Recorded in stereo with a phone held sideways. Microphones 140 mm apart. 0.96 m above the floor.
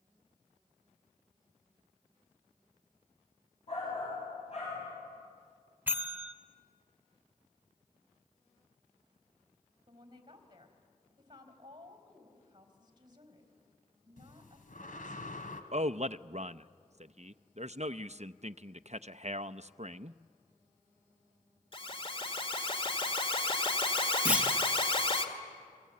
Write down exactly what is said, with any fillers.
But when they got there, they found all the houses deserted. Not a house. Oh, let it run, said he. There's no use in thinking to catch a hare on the spring.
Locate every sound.
3.7 s a shout: 45° left (ahead or behind), 7 m
5.9 s a bell: 15° right (ahead or behind), 1.2 m
9.9 s a woman speaking: 30° right (ahead or behind), 4 m
14.2 s breathing: 70° left (ahead or behind), 1.9 m
15.7 s a man speaking: 50° right (ahead or behind), 0.6 m
21.7 s an alarm: 40° left (ahead or behind), 2 m
24.2 s a clunk: 10° right (ahead or behind), 1.6 m